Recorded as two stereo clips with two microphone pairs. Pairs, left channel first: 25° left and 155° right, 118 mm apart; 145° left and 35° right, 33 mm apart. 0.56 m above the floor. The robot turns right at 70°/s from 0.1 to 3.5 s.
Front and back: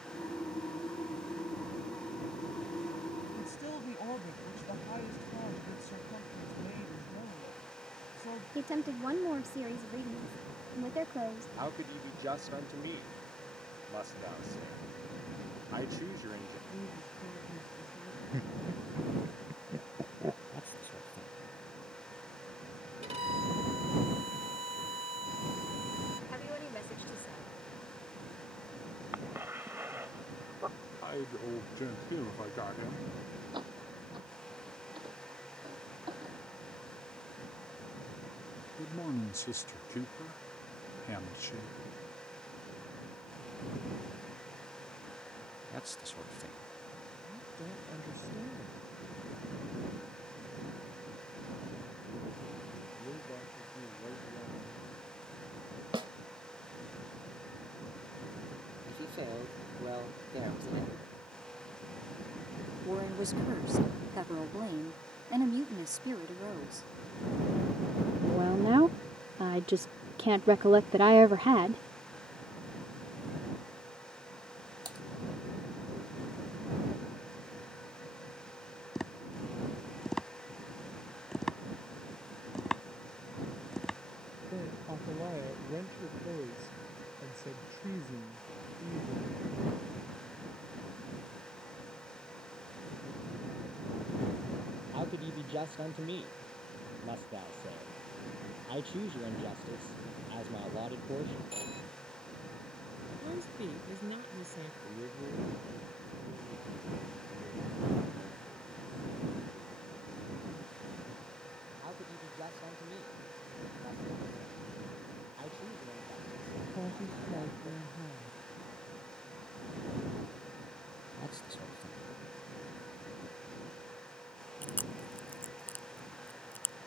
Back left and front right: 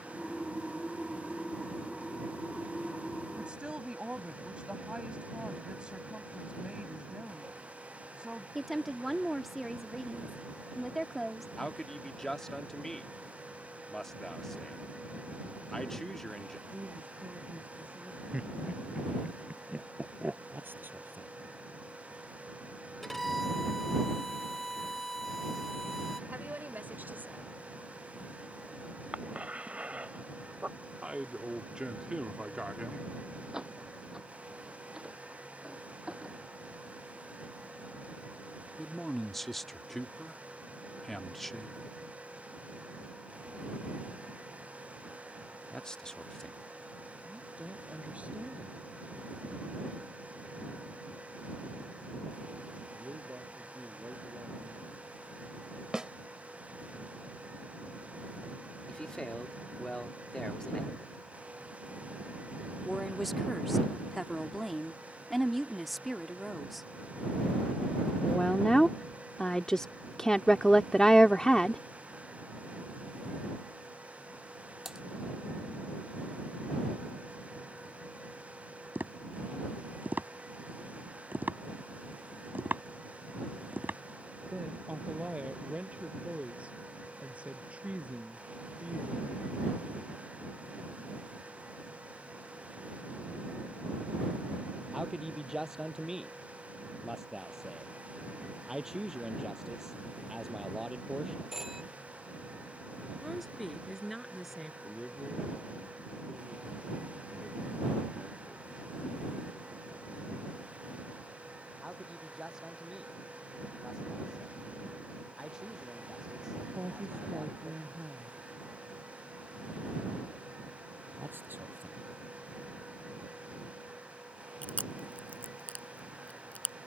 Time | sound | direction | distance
3.4 | a woman speaking | 10° left | ?
8.6 | a woman speaking | 130° right | ?
11.6 | a man speaking | 155° right | ?
16.7 | a woman speaking | 40° right | ?
18.3 | laughter | 95° right | ?
20.5 | a man speaking | 50° right | ?
23.0 | a violin | 135° right | ?
26.3 | a woman speaking | 45° right | ?
29.1 | a cough | 85° right | ?
31.0 | a man speaking | straight ahead | ?
33.5 | a door slam | 105° right | ?
38.8 | a man speaking | 70° left | ?
45.7 | a man speaking | 115° left | ?
47.2 | a woman speaking | 85° right | ?
52.9 | a man speaking | 40° right | ?
55.9 | a snare drum | 105° right | ?
58.9 | a man speaking | 160° right | ?
62.9 | a woman speaking | 125° right | ?
68.2 | a woman speaking | 155° right | ?
74.8 | typing on a keyboard | 110° right | ?
79.0 | tapping | 60° right | ?
84.5 | a woman speaking | 85° right | ?
94.9 | a man speaking | 110° right | ?
101.5 | a phone ringing | 115° right | ?
103.2 | a woman speaking | 125° right | ?
104.8 | a man speaking | 110° right | ?
111.8 | a man speaking | 110° right | ?
116.7 | a woman speaking | 55° right | ?
121.2 | a man speaking | 30° right | ?
124.6 | chewing | 100° left | ?